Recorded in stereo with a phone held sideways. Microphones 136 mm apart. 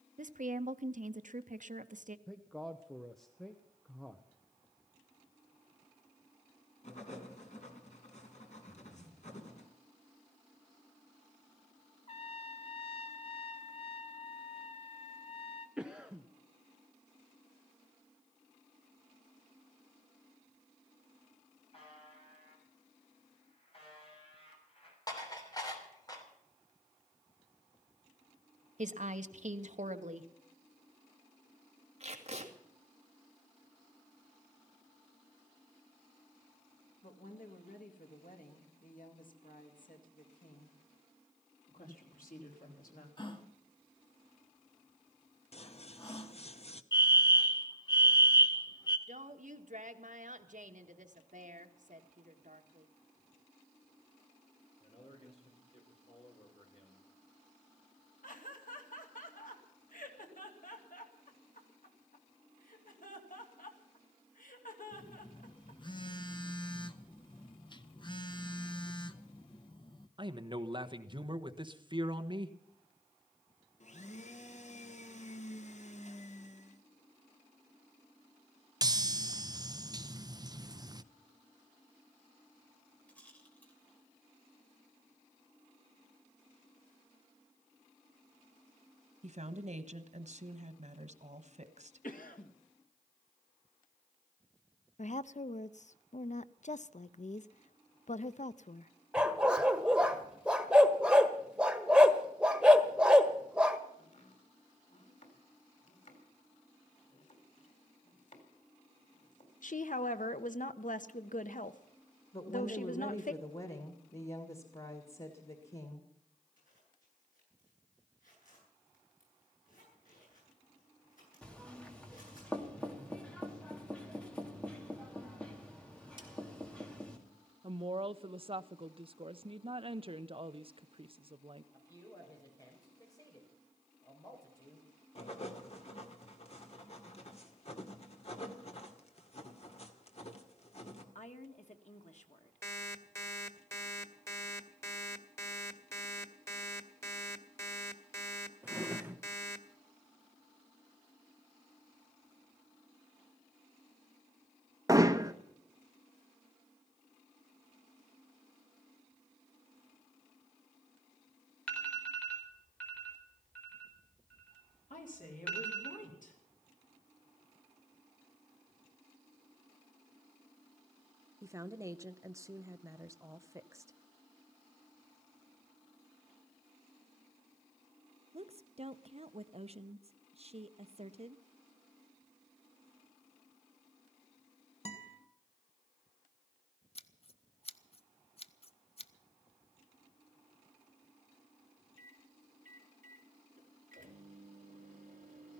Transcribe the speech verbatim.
This preamble contains a true picture of the state. Thank God for us. Thank God. His eyes caved horribly. But when they were ready for the wedding, the youngest bride said to the king, the question proceeded from his mouth. Don't you drag my Aunt Jane into this affair, said Peter darkly. In another instant, it was all over for him. I am in no laughing humor with this fear on me. He found an agent and soon had matters all fixed. Perhaps her words were not just like these, but her thoughts were. She, however, was not blessed with good health. But when though they she were was ready not fi- for the wedding, the youngest bride said to the king, A moral philosophical discourse need not enter into all these caprices of life. A few of his attempts succeeded. A multitude. Iron is an English word. I say it was right. He found an agent and soon had matters all fixed. Links don't count with oceans, she asserted.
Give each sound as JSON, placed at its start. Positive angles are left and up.
{"t": 0.2, "sound": "a woman speaking", "side_deg": -70, "distance_m": 0.6}
{"t": 2.3, "sound": "a man speaking", "side_deg": 0, "distance_m": 0.9}
{"t": 6.8, "sound": "writing", "side_deg": 60, "distance_m": 3.0}
{"t": 8.7, "sound": "breathing", "side_deg": -10, "distance_m": 4.5}
{"t": 12.1, "sound": "a trumpet", "side_deg": 45, "distance_m": 1.2}
{"t": 15.8, "sound": "a cough", "side_deg": -10, "distance_m": 0.8}
{"t": 21.7, "sound": "a buzzer", "side_deg": 45, "distance_m": 6.5}
{"t": 25.1, "sound": "dishes clattering", "side_deg": 25, "distance_m": 3.0}
{"t": 28.8, "sound": "a woman speaking", "side_deg": -65, "distance_m": 1.1}
{"t": 32.0, "sound": "tape being pulled", "side_deg": -50, "distance_m": 2.5}
{"t": 37.0, "sound": "a woman speaking", "side_deg": 85, "distance_m": 2.0}
{"t": 41.7, "sound": "a woman speaking", "side_deg": 85, "distance_m": 3.5}
{"t": 43.2, "sound": "a gasp", "side_deg": 35, "distance_m": 1.6}
{"t": 45.5, "sound": "scissors", "side_deg": 50, "distance_m": 0.8}
{"t": 46.9, "sound": "a fire alarm", "side_deg": 30, "distance_m": 1.2}
{"t": 49.1, "sound": "a woman speaking", "side_deg": -70, "distance_m": 1.6}
{"t": 54.8, "sound": "a man speaking", "side_deg": 45, "distance_m": 5.0}
{"t": 58.2, "sound": "laughter", "side_deg": 80, "distance_m": 3.0}
{"t": 64.9, "sound": "a phone buzzing", "side_deg": 35, "distance_m": 0.8}
{"t": 70.2, "sound": "a man speaking", "side_deg": -35, "distance_m": 1.2}
{"t": 73.8, "sound": "a blender", "side_deg": 60, "distance_m": 0.9}
{"t": 78.8, "sound": "a chime", "side_deg": -30, "distance_m": 0.6}
{"t": 83.1, "sound": "a rattle", "side_deg": 10, "distance_m": 3.0}
{"t": 89.2, "sound": "a woman speaking", "side_deg": -60, "distance_m": 1.2}
{"t": 92.0, "sound": "a cough", "side_deg": 85, "distance_m": 2.0}
{"t": 95.0, "sound": "a woman speaking", "side_deg": 60, "distance_m": 0.5}
{"t": 99.1, "sound": "a dog barking", "side_deg": -5, "distance_m": 1.4}
{"t": 104.0, "sound": "chopping", "side_deg": 65, "distance_m": 4.0}
{"t": 109.6, "sound": "a woman speaking", "side_deg": 70, "distance_m": 0.9}
{"t": 112.3, "sound": "a woman speaking", "side_deg": 50, "distance_m": 1.7}
{"t": 116.6, "sound": "a zipper", "side_deg": 80, "distance_m": 9.5}
{"t": 121.4, "sound": "knocking", "side_deg": 10, "distance_m": 2.5}
{"t": 126.2, "sound": "a snare drum", "side_deg": -35, "distance_m": 4.5}
{"t": 127.6, "sound": "a woman speaking", "side_deg": -45, "distance_m": 0.5}
{"t": 131.7, "sound": "a man speaking", "side_deg": 25, "distance_m": 6.0}
{"t": 135.2, "sound": "writing", "side_deg": 50, "distance_m": 2.0}
{"t": 141.2, "sound": "a woman speaking", "side_deg": 60, "distance_m": 1.6}
{"t": 142.6, "sound": "an alarm clock", "side_deg": 20, "distance_m": 1.4}
{"t": 148.6, "sound": "a drawer", "side_deg": -15, "distance_m": 0.8}
{"t": 154.9, "sound": "hammering", "side_deg": -25, "distance_m": 0.9}
{"t": 161.7, "sound": "an alarm", "side_deg": 10, "distance_m": 4.0}
{"t": 164.9, "sound": "a woman speaking", "side_deg": 70, "distance_m": 4.5}
{"t": 171.4, "sound": "a woman speaking", "side_deg": -20, "distance_m": 0.7}
{"t": 178.3, "sound": "a woman speaking", "side_deg": -50, "distance_m": 0.7}
{"t": 184.8, "sound": "a guitar", "side_deg": 50, "distance_m": 1.8}
{"t": 186.9, "sound": "scissors", "side_deg": 45, "distance_m": 0.7}
{"t": 192.0, "sound": "a microwave", "side_deg": -80, "distance_m": 3.5}